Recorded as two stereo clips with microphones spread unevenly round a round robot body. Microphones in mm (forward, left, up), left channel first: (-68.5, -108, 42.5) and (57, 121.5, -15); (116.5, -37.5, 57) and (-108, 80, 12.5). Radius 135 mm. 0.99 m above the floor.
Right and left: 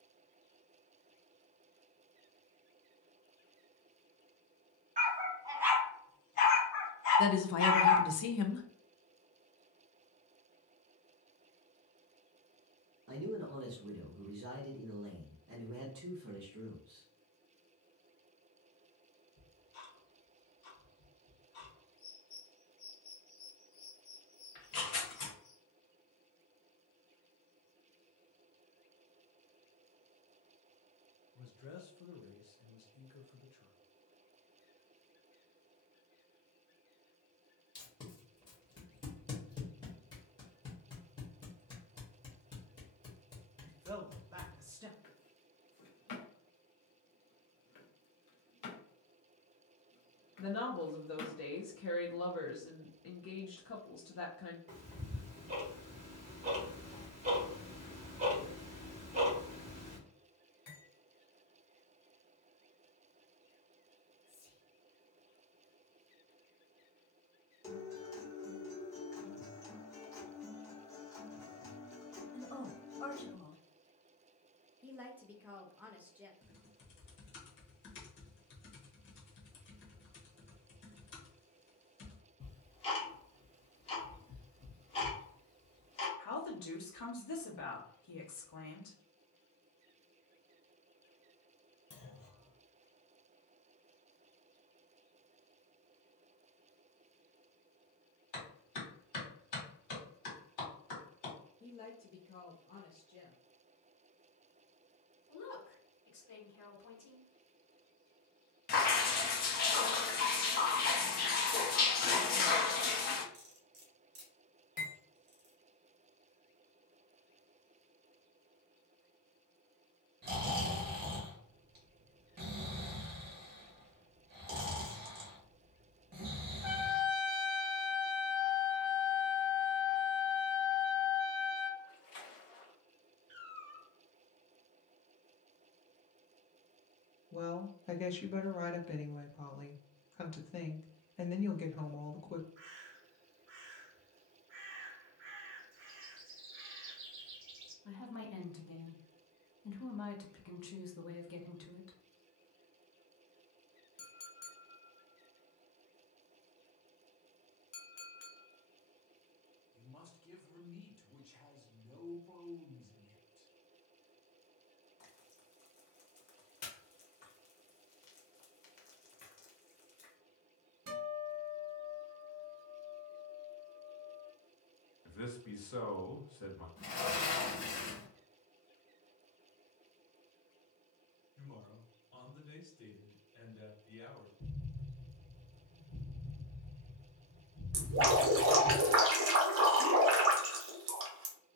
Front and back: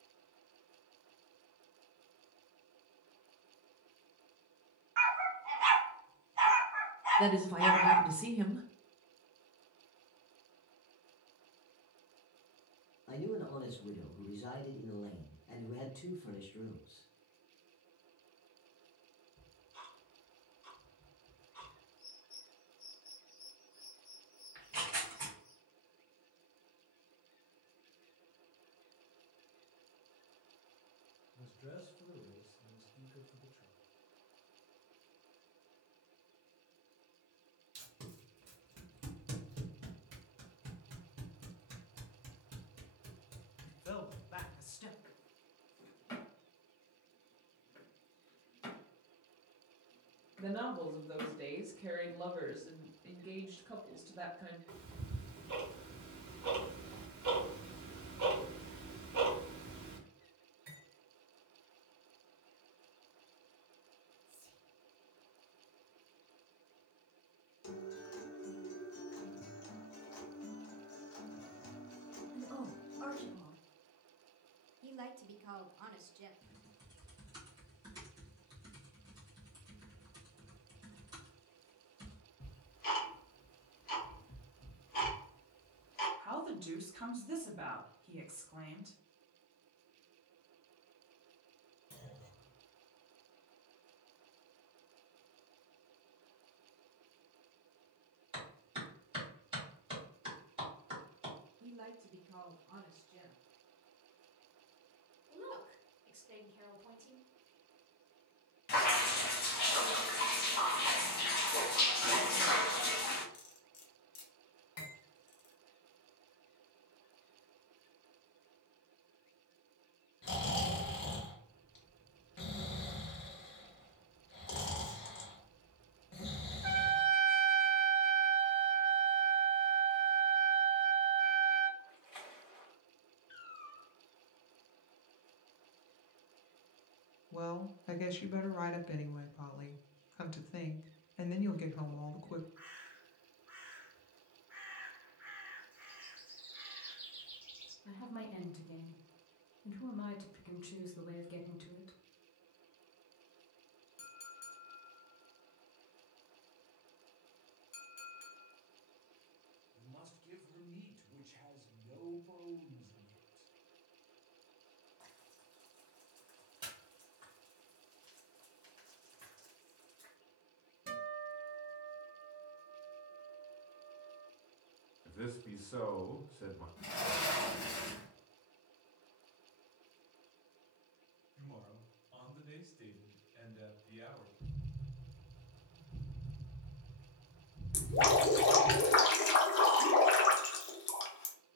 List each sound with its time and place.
5.0 s a dog barking: 130° left, 0.8 m; by 8.1 s 90° right, 1.2 m
7.2 s a woman speaking: 135° right, 0.6 m
13.1 s a man speaking: 30° left, 0.6 m
19.4 s ticking: 115° right, 1.3 m
22.0 s a bird: 70° right, 1.4 m
24.6 s tearing paper: 145° right, 1.7 m
31.4 s a man speaking: 100° right, 0.5 m
37.8 s tape being pulled: straight behind, 0.9 m
43.6 s a man speaking: 10° right, 0.6 m
45.0 s a drawer: 105° right, 0.9 m
50.4 s a woman speaking: 145° right, 0.7 m
54.7 s ticking: 130° left, 1.0 m
60.7 s cutlery clinking: 150° right, 1.7 m
64.3 s whispering: 145° right, 1.5 m
67.6 s a guitar: 45° right, 0.8 m
72.3 s a woman speaking: 170° right, 0.8 m
74.8 s a woman speaking: 140° left, 0.6 m
76.4 s typing on a keyboard: 125° right, 1.0 m
82.4 s ticking: 65° right, 0.7 m
86.2 s a woman speaking: 145° right, 1.3 m
91.9 s a clunk: 80° right, 1.7 m
98.3 s a clap: 140° right, 1.7 m
101.6 s a woman speaking: straight behind, 0.7 m
105.3 s a woman speaking: 145° right, 1.6 m
108.7 s dripping: 75° right, 0.6 m
113.3 s cutlery clinking: 5° left, 0.8 m
114.8 s cutlery clinking: 55° right, 0.9 m
120.2 s snoring: 20° left, 0.9 m
126.6 s a trumpet: 135° left, 1.1 m
131.8 s a splash: 105° right, 1.5 m
133.3 s a cat meowing: 30° left, 1.1 m
137.3 s a woman speaking: 45° right, 0.5 m
142.6 s a bird: 75° left, 0.6 m
147.8 s a woman speaking: 70° right, 0.8 m
154.0 s a clink: 75° right, 0.7 m
159.7 s a man speaking: 165° left, 1.0 m
165.0 s frying: 130° right, 0.8 m
170.9 s a guitar: 95° left, 0.8 m
175.1 s a man speaking: 115° right, 1.1 m
176.8 s a sliding door: 65° right, 1.2 m
181.4 s a man speaking: 145° right, 1.8 m
184.4 s an explosion: 125° right, 1.3 m
187.7 s dripping: 25° left, 0.6 m